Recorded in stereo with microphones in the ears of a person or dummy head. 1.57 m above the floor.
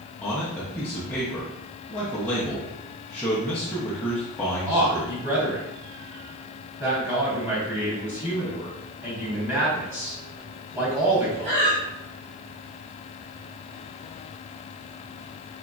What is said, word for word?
On it, a piece of paper, like a label, showed Mister Wicker's fine Ah, ye brethren, that God whom I created was human work and human madness, like all the gods.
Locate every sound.
0.2 s a man speaking: 10° left (ahead or behind), 0.5 m
4.7 s a man speaking: 5° right (ahead or behind), 1.0 m
11.4 s breathing: 35° right (ahead or behind), 1.4 m